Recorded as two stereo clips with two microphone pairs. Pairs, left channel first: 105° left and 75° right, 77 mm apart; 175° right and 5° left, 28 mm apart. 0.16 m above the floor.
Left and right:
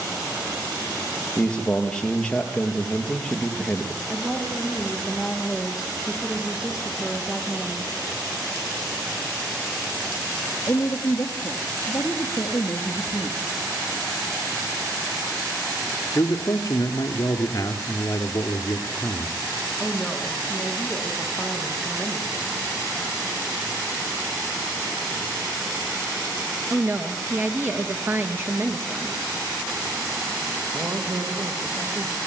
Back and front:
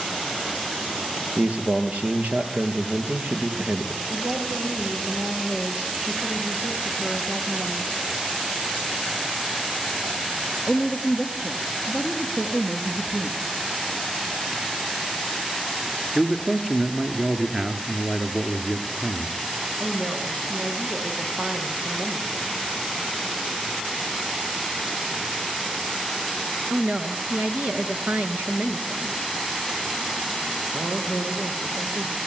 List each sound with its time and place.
1.4 s a man speaking: 25° left, 3.5 m
4.1 s a woman speaking: 10° left, 6.5 m
10.7 s a woman speaking: 50° left, 3.5 m
16.1 s a man speaking: 70° left, 2.5 m
19.8 s a woman speaking: 20° left, 8 m
26.7 s a woman speaking: 15° right, 3 m
30.7 s a man speaking: 25° right, 5 m